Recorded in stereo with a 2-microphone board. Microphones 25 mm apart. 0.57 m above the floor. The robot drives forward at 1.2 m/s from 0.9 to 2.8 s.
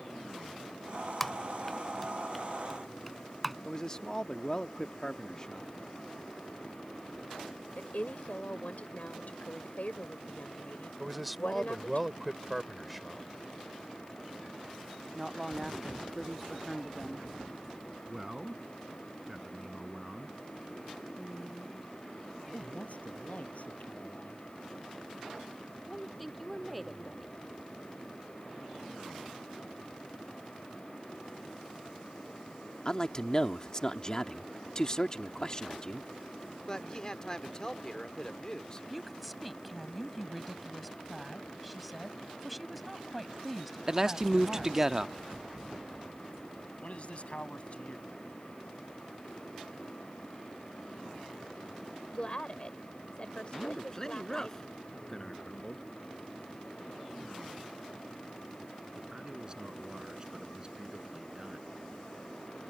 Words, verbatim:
It was a small but well-equipped carpenter shop. If any fellow wanted now to curry favor with the young lady... It was a small but well-equipped carpenter shop. Not long after, Prudence returned again. Well, Captain Nemo went on. Mm. Oh, that's the light, said Caroline. I would think you were made of them. I'd like to know if it's not jabbing. Too searching a question at you. But he had time to tell Peter a bit of news. You can speak, can you, you ridiculous pride, she said, for she was not quite pleased. At last he moved to get up. What is this cow worth to you? Glad of it, said her. You were plenty rough, Bernard grumbled. The pattern was not large, but it was beautifully done.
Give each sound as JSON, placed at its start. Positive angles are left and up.
{"t": 1.2, "sound": "typing on a keyboard", "side_deg": 15}
{"t": 3.6, "sound": "a man speaking", "side_deg": 25}
{"t": 7.8, "sound": "a woman speaking", "side_deg": 65}
{"t": 11.0, "sound": "a man speaking", "side_deg": 0}
{"t": 15.1, "sound": "a man speaking", "side_deg": -5}
{"t": 18.1, "sound": "a man speaking", "side_deg": -20}
{"t": 21.1, "sound": "a woman speaking", "side_deg": -5}
{"t": 22.5, "sound": "a man speaking", "side_deg": 65}
{"t": 25.9, "sound": "a woman speaking", "side_deg": 0}
{"t": 32.9, "sound": "a man speaking", "side_deg": 30}
{"t": 36.7, "sound": "a man speaking", "side_deg": 25}
{"t": 38.9, "sound": "a woman speaking", "side_deg": 0}
{"t": 43.9, "sound": "a man speaking", "side_deg": -20}
{"t": 46.8, "sound": "a man speaking", "side_deg": 50}
{"t": 52.1, "sound": "a woman speaking", "side_deg": 40}
{"t": 53.5, "sound": "a man speaking", "side_deg": 25}
{"t": 59.0, "sound": "a man speaking", "side_deg": -30}